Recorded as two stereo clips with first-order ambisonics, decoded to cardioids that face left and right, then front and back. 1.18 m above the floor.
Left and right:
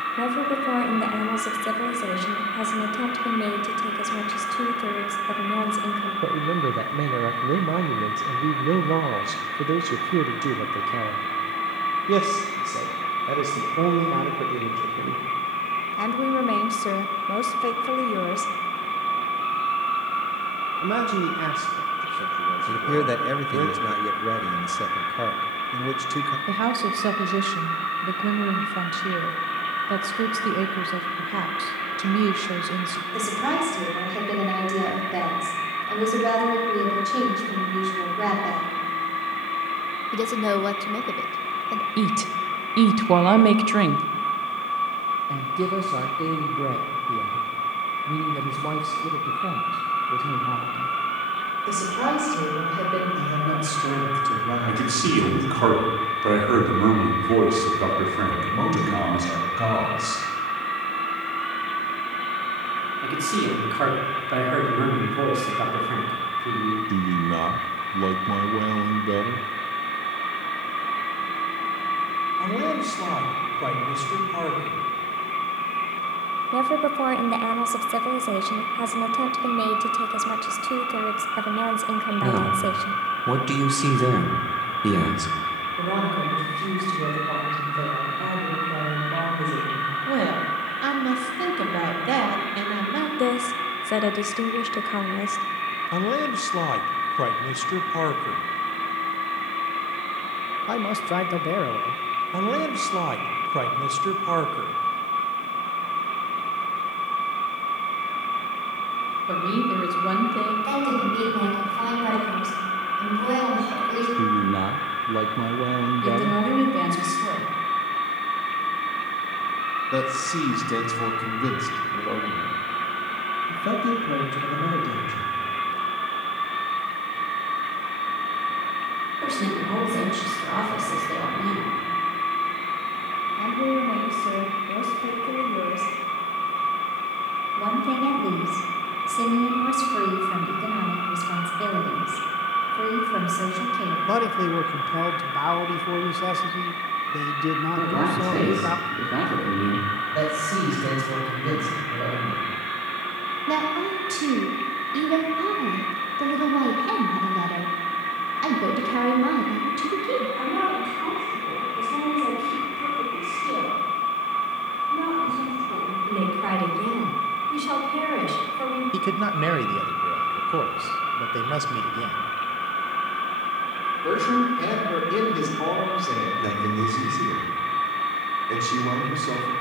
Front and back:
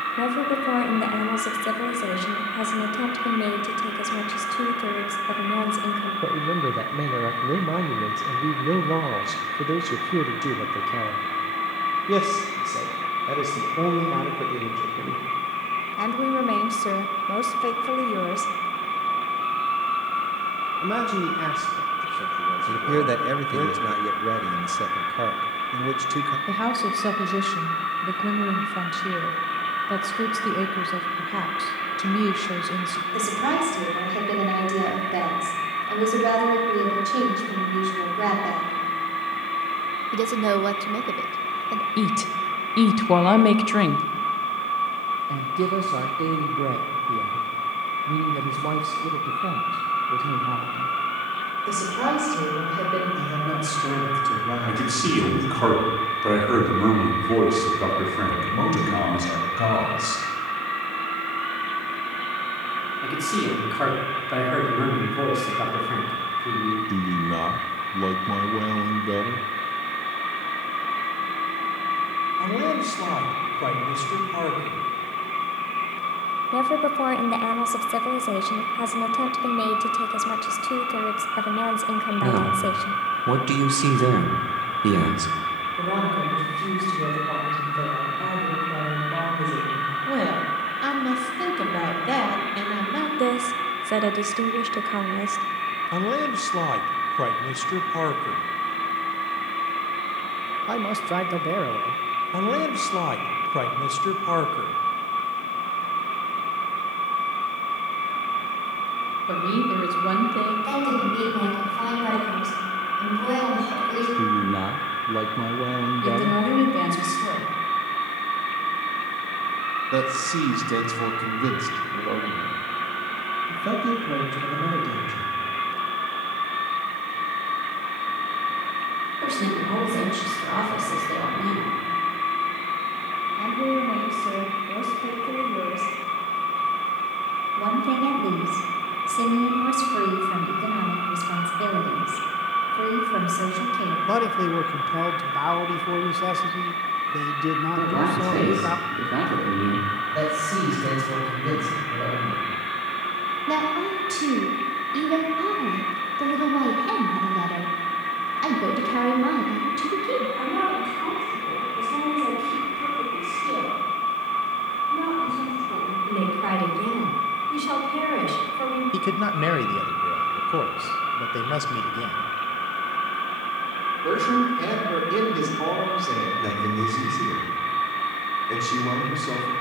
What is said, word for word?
Never before in the annals of civilization has an attempt been made to take as much as two-thirds of a man's income. But remember that men erect no monuments and leave no laws for those who appear to do what they can. Yes, he said, that is the only adequate image of him. And we remain, sir, most faithfully yours. Imagine the aspect of such a reservoir. It appeared that everything was not yet ready in the second cart, in which two... The house of supposition, the glimmering frontier, that skirts the acres of perhaps, to me shows insect. The surprise table had been an idea of Ben's, and was a rather agreeable change from the usual grab bag. He doesn't know what to make of it. And eat, eat while I make drink. And give us our daily bread, he added, meaning that his wife's little performance was no holiday. The surprise table had been... I had not strength to ride. I could see over the curtain, but I heard the murmuring voice of Doctor Frank. Emoticons are gods. I could see over the curtain, but I heard the murmuring voice of Doctor Frank. Do you... Do you not like my wailing better? A landslide, cried Mister Harvey. Never before in the annals of civilization has an attempt been made to take as much as two-thirds of a man's income by no. taxation. What do you see there? He asked. Veronica refused to wear the Barton veil, and requiring long visiting. Well, I must think about that, and I'm not... This, said a distinguished economist. A landslide, cried Mister Parker. I must drive the bear away. A landslide, cried Mister Parker. For me, there is one thing. That didn't beat like a fine breadcrumbs and boil hot. Do you not like my wailing better? Yet the northern advance was slow. That C stands for convinced with argument. He felt the approach of another danger. We're sleeping always anxious for office as they are now. And we remain, sir, most faithfully yours. One thing at least. Simeon was free from economic responsibilities, free from social care. But if they were compelled to bow before necessity, they did not do so. Is that what you mean? That C stands for convinced. Now I too, even I, the little white hen, have a letter. I'm going to carry my letter to the king. I'm not uncomfortable as long as I keep perfectly still. Not uncomfortable. And they cried again. We shall perish, for we... He could not marry the other girl, of course, but they must meet again. Bertram had her in his arms, and nothing is easier. And she wound herself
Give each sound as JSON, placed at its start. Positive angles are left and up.
{"t": 0.2, "sound": "a woman speaking", "azimuth_deg": 25, "distance_m": 1.6}
{"t": 6.2, "sound": "a man speaking", "azimuth_deg": -110, "distance_m": 0.7}
{"t": 12.1, "sound": "a man speaking", "azimuth_deg": -100, "distance_m": 1.1}
{"t": 16.0, "sound": "a woman speaking", "azimuth_deg": 55, "distance_m": 0.8}
{"t": 20.8, "sound": "a man speaking", "azimuth_deg": -95, "distance_m": 0.9}
{"t": 22.7, "sound": "a man speaking", "azimuth_deg": 175, "distance_m": 0.7}
{"t": 26.5, "sound": "a woman speaking", "azimuth_deg": -95, "distance_m": 1.2}
{"t": 33.1, "sound": "a woman speaking", "azimuth_deg": -165, "distance_m": 3.0}
{"t": 40.1, "sound": "a woman speaking", "azimuth_deg": 150, "distance_m": 0.6}
{"t": 42.0, "sound": "a woman speaking", "azimuth_deg": -60, "distance_m": 0.7}
{"t": 45.3, "sound": "a woman speaking", "azimuth_deg": -160, "distance_m": 0.9}
{"t": 51.7, "sound": "a woman speaking", "azimuth_deg": -135, "distance_m": 4.5}
{"t": 53.1, "sound": "a man speaking", "azimuth_deg": -105, "distance_m": 3.0}
{"t": 54.7, "sound": "a man speaking", "azimuth_deg": -105, "distance_m": 3.0}
{"t": 58.3, "sound": "a man speaking", "azimuth_deg": -5, "distance_m": 3.5}
{"t": 63.0, "sound": "a man speaking", "azimuth_deg": -80, "distance_m": 3.0}
{"t": 66.9, "sound": "a man speaking", "azimuth_deg": -100, "distance_m": 0.7}
{"t": 72.4, "sound": "a man speaking", "azimuth_deg": 5, "distance_m": 2.5}
{"t": 76.5, "sound": "a woman speaking", "azimuth_deg": -50, "distance_m": 0.8}
{"t": 82.2, "sound": "a man speaking", "azimuth_deg": -165, "distance_m": 1.2}
{"t": 85.8, "sound": "a woman speaking", "azimuth_deg": -110, "distance_m": 5.5}
{"t": 90.1, "sound": "a woman speaking", "azimuth_deg": -95, "distance_m": 2.0}
{"t": 93.2, "sound": "a woman speaking", "azimuth_deg": 135, "distance_m": 0.7}
{"t": 95.9, "sound": "a man speaking", "azimuth_deg": 60, "distance_m": 0.8}
{"t": 100.7, "sound": "a man speaking", "azimuth_deg": 115, "distance_m": 0.6}
{"t": 102.3, "sound": "a man speaking", "azimuth_deg": -40, "distance_m": 0.9}
{"t": 109.3, "sound": "a woman speaking", "azimuth_deg": -160, "distance_m": 2.0}
{"t": 110.6, "sound": "a woman speaking", "azimuth_deg": -105, "distance_m": 6.5}
{"t": 114.2, "sound": "a man speaking", "azimuth_deg": -105, "distance_m": 0.7}
{"t": 116.0, "sound": "a woman speaking", "azimuth_deg": -25, "distance_m": 3.0}
{"t": 119.9, "sound": "a man speaking", "azimuth_deg": 165, "distance_m": 1.4}
{"t": 123.5, "sound": "a man speaking", "azimuth_deg": 115, "distance_m": 1.7}
{"t": 129.2, "sound": "a woman speaking", "azimuth_deg": -155, "distance_m": 5.5}
{"t": 133.4, "sound": "a woman speaking", "azimuth_deg": 105, "distance_m": 1.9}
{"t": 137.6, "sound": "a woman speaking", "azimuth_deg": -170, "distance_m": 3.0}
{"t": 144.1, "sound": "a man speaking", "azimuth_deg": 50, "distance_m": 0.7}
{"t": 147.8, "sound": "a man speaking", "azimuth_deg": -150, "distance_m": 2.0}
{"t": 150.1, "sound": "a man speaking", "azimuth_deg": -105, "distance_m": 6.5}
{"t": 153.5, "sound": "a woman speaking", "azimuth_deg": -125, "distance_m": 1.5}
{"t": 160.4, "sound": "a woman speaking", "azimuth_deg": -125, "distance_m": 4.5}
{"t": 166.1, "sound": "a woman speaking", "azimuth_deg": -140, "distance_m": 3.5}
{"t": 168.9, "sound": "a man speaking", "azimuth_deg": -40, "distance_m": 0.9}
{"t": 174.0, "sound": "a man speaking", "azimuth_deg": 140, "distance_m": 3.5}
{"t": 176.4, "sound": "a man speaking", "azimuth_deg": -90, "distance_m": 3.0}